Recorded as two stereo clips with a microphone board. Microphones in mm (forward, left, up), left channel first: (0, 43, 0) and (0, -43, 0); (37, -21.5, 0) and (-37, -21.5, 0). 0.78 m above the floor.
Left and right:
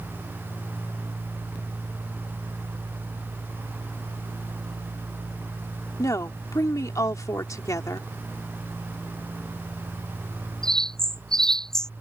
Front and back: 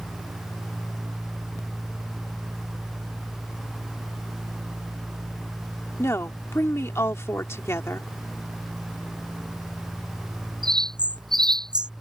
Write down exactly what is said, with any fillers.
No, bring me all four together.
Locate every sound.
6.0 s a woman speaking: 45° left
10.6 s a bird: 175° left